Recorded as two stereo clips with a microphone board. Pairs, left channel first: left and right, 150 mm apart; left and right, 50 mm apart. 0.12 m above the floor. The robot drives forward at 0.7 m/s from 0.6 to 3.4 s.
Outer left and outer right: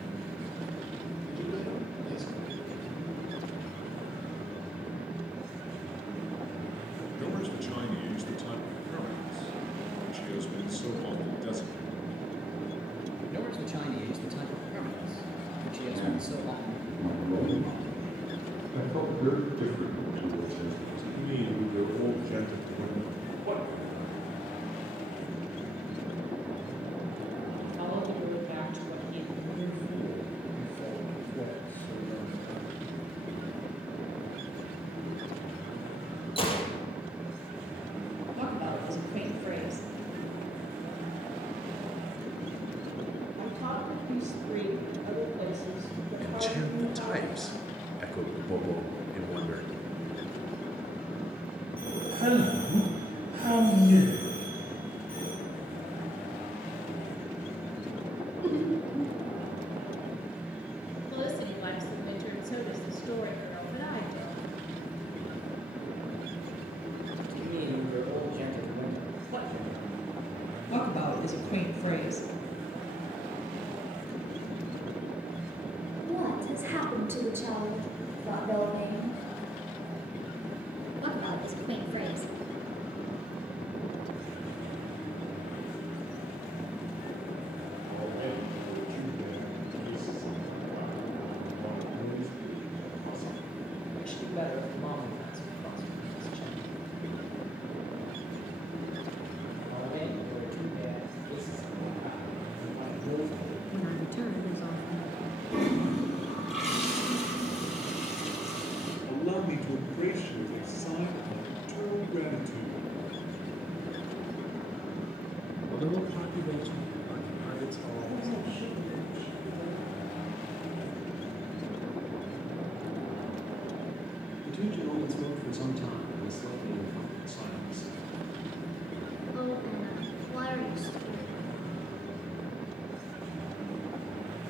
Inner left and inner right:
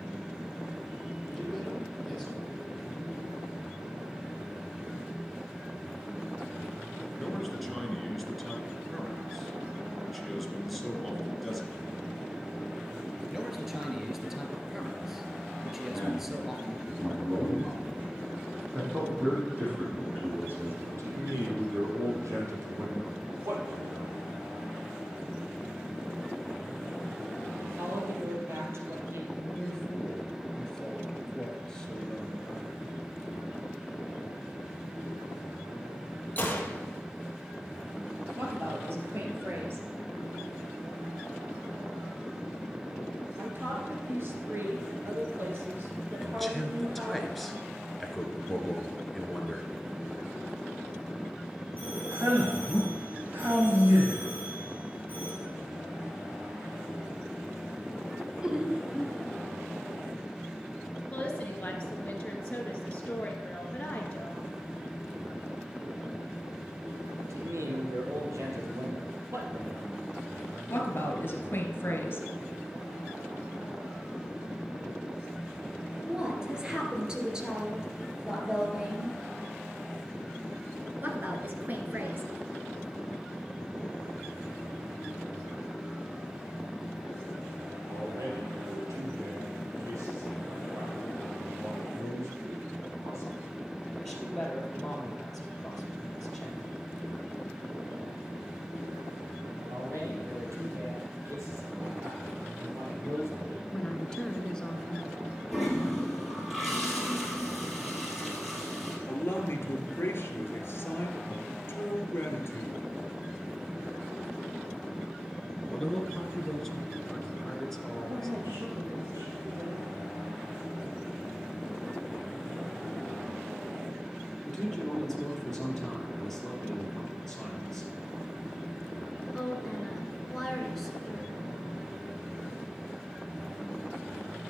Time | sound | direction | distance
1.3 | a man speaking | centre (ahead or behind) | 4 m
7.2 | a man speaking | centre (ahead or behind) | 1.9 m
13.3 | a man speaking | 5° right (ahead or behind) | 1.8 m
15.8 | a man speaking | 35° right (ahead or behind) | 5 m
20.8 | a man speaking | 65° right (ahead or behind) | 3 m
27.6 | a woman speaking | 50° right (ahead or behind) | 2.5 m
29.4 | a man speaking | 10° left (ahead or behind) | 2 m
36.4 | a gunshot | 35° left (ahead or behind) | 1.5 m
38.4 | a woman speaking | 50° right (ahead or behind) | 2.5 m
43.4 | a woman speaking | 50° right (ahead or behind) | 2 m
46.2 | a man speaking | centre (ahead or behind) | 1.5 m
51.8 | a man speaking | 40° right (ahead or behind) | 4 m
58.4 | laughter | 10° right (ahead or behind) | 1.3 m
61.1 | a woman speaking | 25° left (ahead or behind) | 1.8 m
67.2 | a man speaking | 65° right (ahead or behind) | 3 m
70.7 | a woman speaking | 45° left (ahead or behind) | 2 m
76.0 | a woman speaking | 15° right (ahead or behind) | 2 m
81.0 | a woman speaking | 40° right (ahead or behind) | 1.4 m
87.9 | a man speaking | 65° right (ahead or behind) | 4 m
94.0 | a man speaking | 5° left (ahead or behind) | 3 m
99.7 | a man speaking | 70° right (ahead or behind) | 4.5 m
103.7 | a woman speaking | 15° left (ahead or behind) | 1.1 m
105.5 | a toilet flushing | 5° right (ahead or behind) | 3 m
109.1 | a man speaking | 45° left (ahead or behind) | 1.7 m
115.7 | a man speaking | 10° left (ahead or behind) | 1.3 m
118.0 | a woman speaking | 65° right (ahead or behind) | 4.5 m
124.4 | a man speaking | 5° left (ahead or behind) | 3 m
129.3 | a woman speaking | 5° left (ahead or behind) | 1.4 m